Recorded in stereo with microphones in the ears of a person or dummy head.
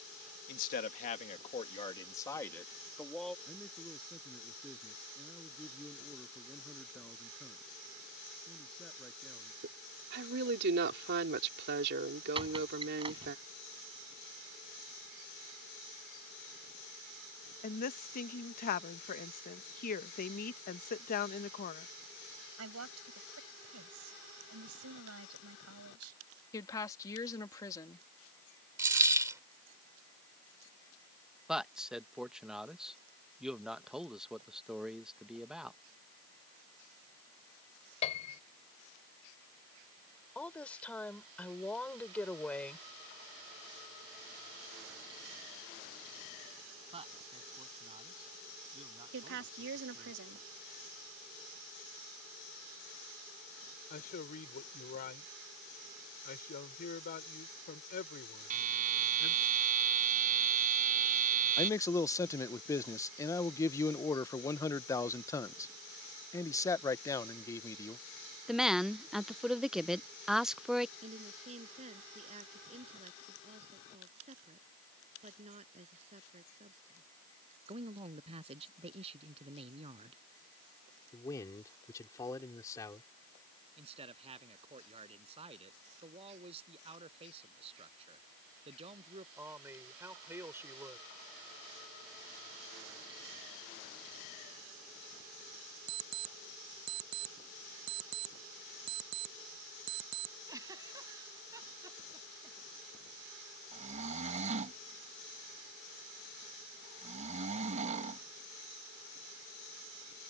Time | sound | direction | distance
0.5 | a man speaking | 50° left (ahead or behind) | ?
3.5 | a man speaking | 5° left (ahead or behind) | ?
9.6 | a woman speaking | 55° right (ahead or behind) | ?
12.3 | a squeak | 30° right (ahead or behind) | ?
17.6 | a woman speaking | 45° left (ahead or behind) | ?
22.6 | a woman speaking | 85° right | ?
26.5 | a woman speaking | 20° left (ahead or behind) | ?
28.8 | a dropped coin | 15° right (ahead or behind) | ?
31.5 | a man speaking | 5° right (ahead or behind) | ?
38.0 | a piano | 35° left (ahead or behind) | ?
40.4 | a woman speaking | 10° left (ahead or behind) | ?
46.9 | a man speaking | 30° right (ahead or behind) | ?
49.1 | a woman speaking | 65° right (ahead or behind) | ?
53.9 | a man speaking | 50° left (ahead or behind) | ?
58.5 | a buzzer | 45° right (ahead or behind) | ?
61.6 | a man speaking | 20° left (ahead or behind) | ?
68.5 | a woman speaking | centre (ahead or behind) | ?
71.0 | a woman speaking | 35° right (ahead or behind) | ?
77.7 | a man speaking | 30° right (ahead or behind) | ?
81.1 | a man speaking | 15° left (ahead or behind) | ?
83.8 | a man speaking | 30° right (ahead or behind) | ?
89.4 | a man speaking | 10° right (ahead or behind) | ?
95.9 | an alarm clock | 45° right (ahead or behind) | ?
100.5 | a giggle | 20° right (ahead or behind) | ?
103.7 | snoring | 35° right (ahead or behind) | ?